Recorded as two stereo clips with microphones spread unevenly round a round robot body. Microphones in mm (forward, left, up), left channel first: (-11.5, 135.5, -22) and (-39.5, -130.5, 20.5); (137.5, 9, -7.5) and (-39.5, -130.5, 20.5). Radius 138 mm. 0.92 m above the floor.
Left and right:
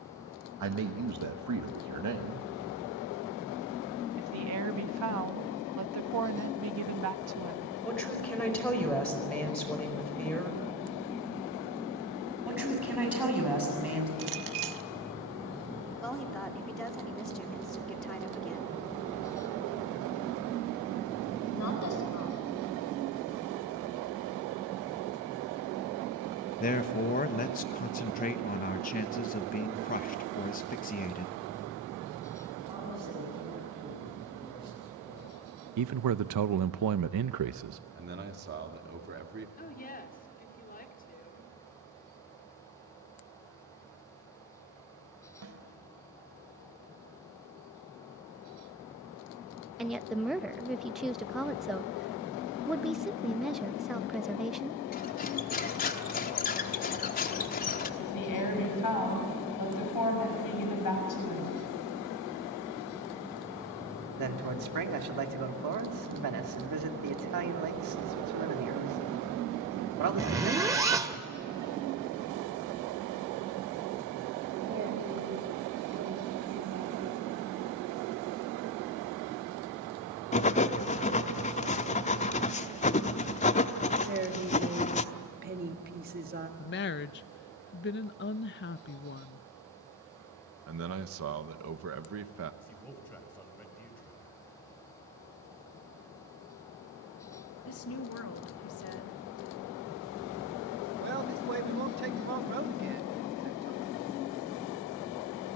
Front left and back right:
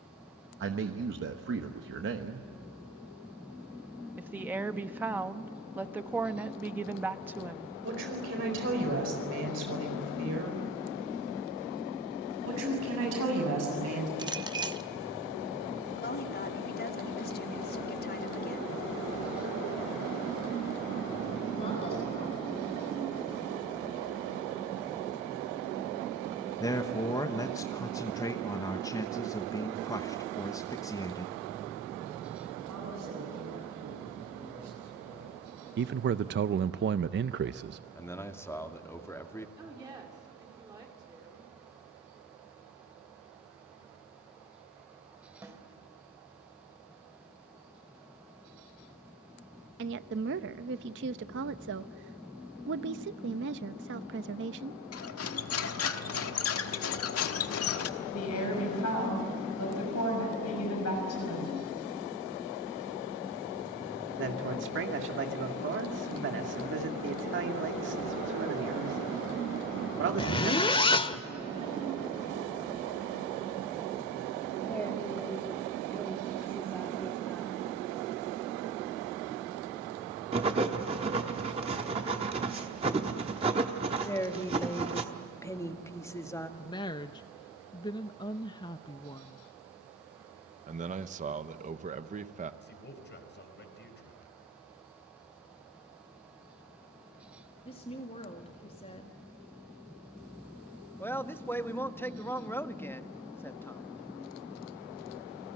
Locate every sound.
0.6 s a man speaking: 110° right, 1.3 m
4.2 s a woman speaking: 60° right, 1.2 m
7.8 s a woman speaking: 170° left, 4.5 m
12.4 s a woman speaking: straight behind, 7 m
14.2 s a clink: 70° right, 1.4 m
16.0 s a woman speaking: straight ahead, 2.5 m
21.5 s a woman speaking: 110° left, 4.5 m
26.6 s a man speaking: 100° left, 1.1 m
32.5 s a man speaking: 170° right, 9 m
35.8 s a man speaking: 105° right, 0.5 m
38.0 s a man speaking: 40° right, 1.9 m
39.6 s a woman speaking: 140° left, 2.5 m
45.4 s a snare drum: 65° right, 3.5 m
49.8 s a woman speaking: 170° left, 0.6 m
54.9 s cutlery clinking: 25° left, 1.2 m
58.0 s a woman speaking: 70° left, 6.5 m
64.2 s a man speaking: 110° right, 3 m
70.2 s a zipper: 30° right, 0.8 m
74.7 s a woman speaking: 45° right, 2.5 m
80.3 s writing: 150° left, 0.9 m
84.0 s a woman speaking: 35° right, 1.9 m
86.6 s a woman speaking: 100° left, 0.6 m
90.7 s a man speaking: 95° right, 1.1 m
92.6 s a man speaking: straight ahead, 4 m
97.7 s a woman speaking: 100° left, 1.8 m
101.0 s a man speaking: 40° right, 1.2 m